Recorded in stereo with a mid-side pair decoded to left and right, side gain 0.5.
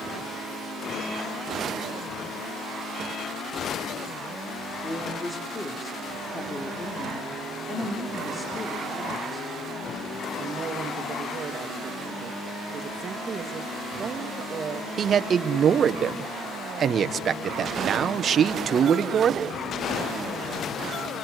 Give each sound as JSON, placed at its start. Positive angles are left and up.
{"t": 4.8, "sound": "a woman speaking", "azimuth_deg": 20, "distance_m": 4.0}
{"t": 10.4, "sound": "a woman speaking", "azimuth_deg": -40, "distance_m": 2.5}
{"t": 15.0, "sound": "a man speaking", "azimuth_deg": -45, "distance_m": 1.7}